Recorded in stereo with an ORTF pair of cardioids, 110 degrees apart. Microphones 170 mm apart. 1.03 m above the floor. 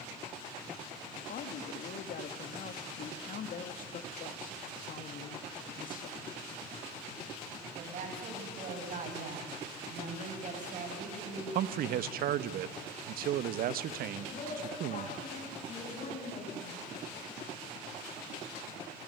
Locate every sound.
1.3 s a man speaking: 60° left, 2 m
7.8 s a woman speaking: 50° right, 7 m
11.6 s a man speaking: 65° right, 1.2 m
14.3 s a woman speaking: 45° left, 10 m